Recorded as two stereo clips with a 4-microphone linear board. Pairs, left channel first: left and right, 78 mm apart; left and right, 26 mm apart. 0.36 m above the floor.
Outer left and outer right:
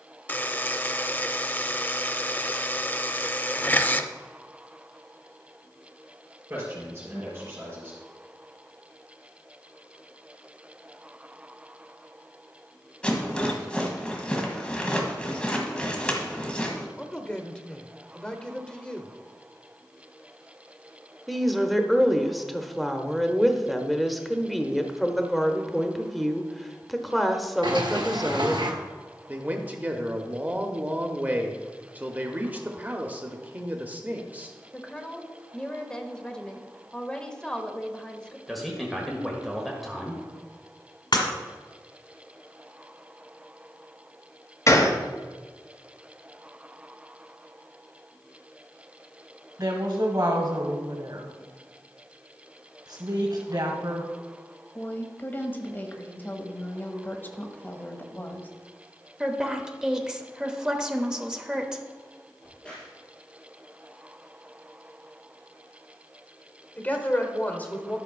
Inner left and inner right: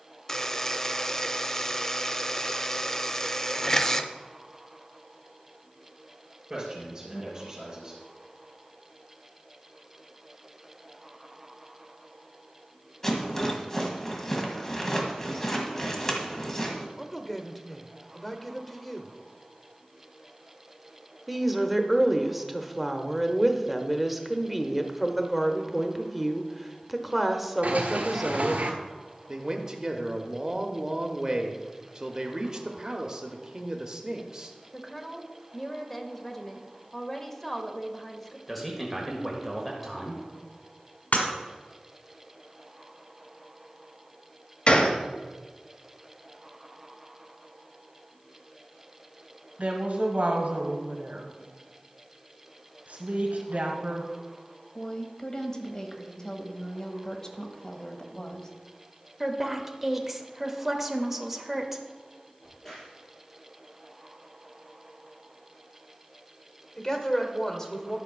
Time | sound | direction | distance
0.3 | a buzzer | 25° left (ahead or behind) | 0.6 m
6.5 | a man speaking | 30° right (ahead or behind) | 5 m
13.0 | a rattle | 15° left (ahead or behind) | 1.6 m
17.0 | a man speaking | 10° left (ahead or behind) | 0.9 m
21.3 | a woman speaking | centre (ahead or behind) | 0.9 m
27.6 | a sliding door | 85° right | 1.3 m
29.3 | a man speaking | 20° right (ahead or behind) | 0.8 m
34.7 | a woman speaking | 10° left (ahead or behind) | 1.1 m
38.5 | a man speaking | centre (ahead or behind) | 1.4 m
41.1 | breaking glass | 70° left (ahead or behind) | 1.7 m
44.7 | a gunshot | 45° left (ahead or behind) | 1.2 m
49.6 | a woman speaking | 50° right (ahead or behind) | 1.7 m
54.8 | a woman speaking | 25° left (ahead or behind) | 1.4 m
59.2 | a woman speaking | 10° right (ahead or behind) | 1.0 m
62.4 | a crack | 15° left (ahead or behind) | 4.5 m
66.8 | a woman speaking | 20° left (ahead or behind) | 1.4 m